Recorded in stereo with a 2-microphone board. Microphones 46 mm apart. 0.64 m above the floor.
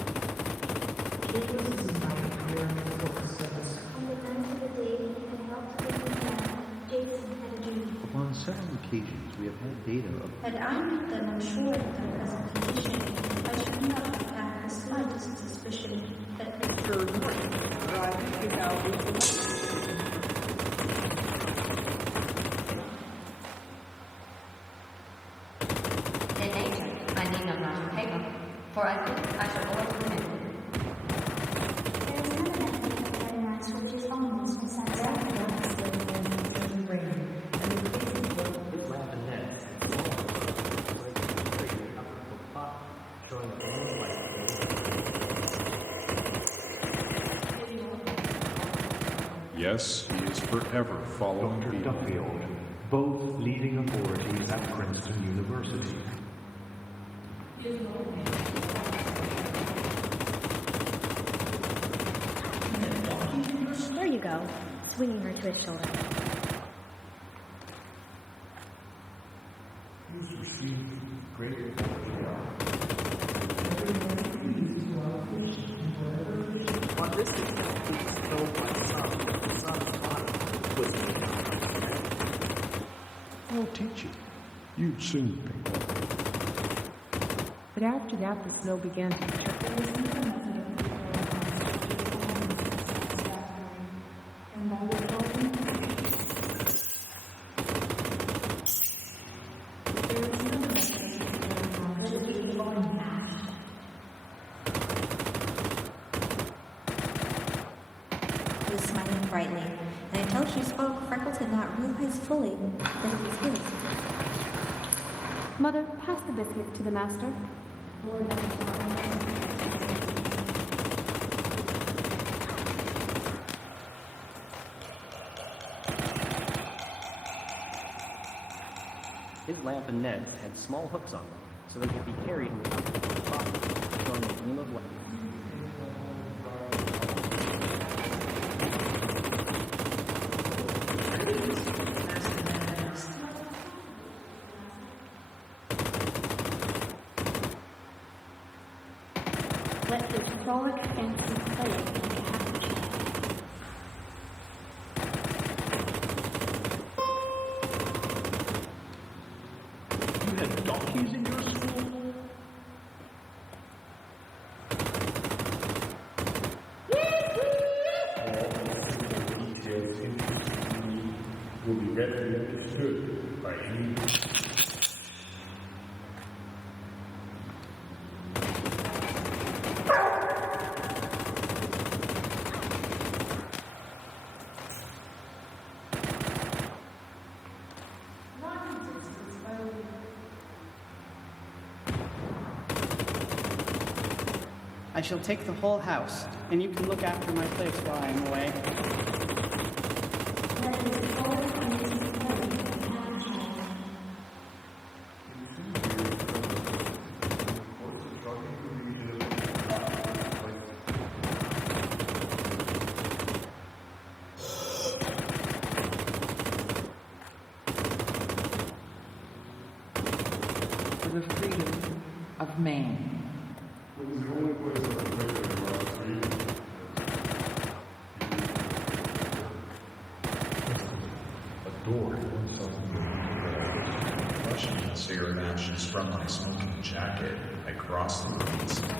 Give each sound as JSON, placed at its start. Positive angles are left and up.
{"t": 1.2, "sound": "a woman speaking", "side_deg": 50, "distance_m": 2.5}
{"t": 3.9, "sound": "a woman speaking", "side_deg": -30, "distance_m": 2.5}
{"t": 8.0, "sound": "a man speaking", "side_deg": -25, "distance_m": 0.7}
{"t": 10.4, "sound": "a woman speaking", "side_deg": 15, "distance_m": 2.5}
{"t": 16.6, "sound": "a woman speaking", "side_deg": 45, "distance_m": 1.3}
{"t": 19.2, "sound": "a chime", "side_deg": 10, "distance_m": 1.8}
{"t": 22.7, "sound": "a snare drum", "side_deg": 40, "distance_m": 3.0}
{"t": 26.4, "sound": "a woman speaking", "side_deg": -15, "distance_m": 3.5}
{"t": 32.1, "sound": "a woman speaking", "side_deg": -70, "distance_m": 3.5}
{"t": 34.9, "sound": "a woman speaking", "side_deg": 70, "distance_m": 3.5}
{"t": 38.7, "sound": "a man speaking", "side_deg": -40, "distance_m": 2.5}
{"t": 43.6, "sound": "a camera shutter", "side_deg": -60, "distance_m": 0.9}
{"t": 47.5, "sound": "a woman speaking", "side_deg": 80, "distance_m": 5.5}
{"t": 49.5, "sound": "a man speaking", "side_deg": -5, "distance_m": 0.8}
{"t": 51.4, "sound": "a man speaking", "side_deg": 30, "distance_m": 1.8}
{"t": 57.6, "sound": "a woman speaking", "side_deg": 70, "distance_m": 4.5}
{"t": 62.6, "sound": "a man speaking", "side_deg": -10, "distance_m": 4.5}
{"t": 64.0, "sound": "a woman speaking", "side_deg": 30, "distance_m": 0.7}
{"t": 70.1, "sound": "a man speaking", "side_deg": 75, "distance_m": 3.0}
{"t": 73.6, "sound": "a woman speaking", "side_deg": 60, "distance_m": 5.0}
{"t": 77.0, "sound": "a man speaking", "side_deg": 65, "distance_m": 1.3}
{"t": 83.5, "sound": "a man speaking", "side_deg": 15, "distance_m": 0.6}
{"t": 87.8, "sound": "a woman speaking", "side_deg": -30, "distance_m": 0.6}
{"t": 89.6, "sound": "a woman speaking", "side_deg": -65, "distance_m": 3.0}
{"t": 96.0, "sound": "keys jangling", "side_deg": -25, "distance_m": 7.5}
{"t": 100.1, "sound": "a woman speaking", "side_deg": -45, "distance_m": 2.5}
{"t": 102.0, "sound": "a woman speaking", "side_deg": 50, "distance_m": 4.0}
{"t": 108.7, "sound": "a woman speaking", "side_deg": 0, "distance_m": 1.3}
{"t": 112.8, "sound": "frying", "side_deg": -35, "distance_m": 1.0}
{"t": 115.6, "sound": "a woman speaking", "side_deg": 30, "distance_m": 0.9}
{"t": 118.0, "sound": "a woman speaking", "side_deg": 40, "distance_m": 5.0}
{"t": 124.8, "sound": "cutlery clinking", "side_deg": 15, "distance_m": 5.0}
{"t": 129.5, "sound": "a man speaking", "side_deg": 30, "distance_m": 0.6}
{"t": 134.9, "sound": "a man speaking", "side_deg": 45, "distance_m": 4.5}
{"t": 141.1, "sound": "a woman speaking", "side_deg": 0, "distance_m": 5.5}
{"t": 143.2, "sound": "a woman speaking", "side_deg": -30, "distance_m": 7.0}
{"t": 149.9, "sound": "a woman speaking", "side_deg": -35, "distance_m": 1.4}
{"t": 153.5, "sound": "footsteps", "side_deg": -25, "distance_m": 6.5}
{"t": 157.0, "sound": "a guitar", "side_deg": -30, "distance_m": 2.0}
{"t": 160.2, "sound": "a man speaking", "side_deg": 25, "distance_m": 1.2}
{"t": 166.9, "sound": "a scream", "side_deg": -20, "distance_m": 2.0}
{"t": 168.2, "sound": "a man speaking", "side_deg": 55, "distance_m": 2.5}
{"t": 174.1, "sound": "a camera shutter", "side_deg": -25, "distance_m": 0.7}
{"t": 179.9, "sound": "a dog barking", "side_deg": -30, "distance_m": 5.0}
{"t": 184.7, "sound": "tearing paper", "side_deg": -60, "distance_m": 3.5}
{"t": 188.3, "sound": "a woman speaking", "side_deg": -40, "distance_m": 5.5}
{"t": 194.9, "sound": "a man speaking", "side_deg": 0, "distance_m": 0.8}
{"t": 200.6, "sound": "a woman speaking", "side_deg": 50, "distance_m": 6.0}
{"t": 205.3, "sound": "a man speaking", "side_deg": 55, "distance_m": 3.0}
{"t": 209.7, "sound": "dishes clattering", "side_deg": -30, "distance_m": 6.0}
{"t": 214.4, "sound": "breathing", "side_deg": 15, "distance_m": 2.0}
{"t": 221.0, "sound": "a woman speaking", "side_deg": 25, "distance_m": 1.1}
{"t": 223.9, "sound": "a man speaking", "side_deg": 25, "distance_m": 4.0}
{"t": 230.7, "sound": "a man speaking", "side_deg": 30, "distance_m": 2.0}
{"t": 232.9, "sound": "an explosion", "side_deg": 65, "distance_m": 4.0}
{"t": 234.4, "sound": "a man speaking", "side_deg": 0, "distance_m": 3.0}